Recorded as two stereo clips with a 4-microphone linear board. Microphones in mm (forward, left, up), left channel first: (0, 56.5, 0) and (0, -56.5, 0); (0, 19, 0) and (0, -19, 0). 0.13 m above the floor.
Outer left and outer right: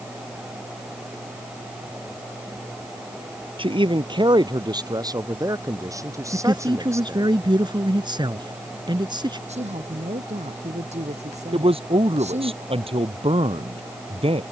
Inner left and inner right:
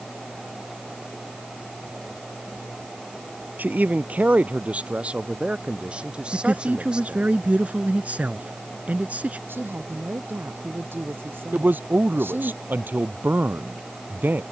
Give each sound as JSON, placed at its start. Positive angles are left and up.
{"t": 3.6, "sound": "a man speaking", "side_deg": -50}
{"t": 6.3, "sound": "a man speaking", "side_deg": -40}
{"t": 9.5, "sound": "a woman speaking", "side_deg": -80}
{"t": 11.5, "sound": "a man speaking", "side_deg": -55}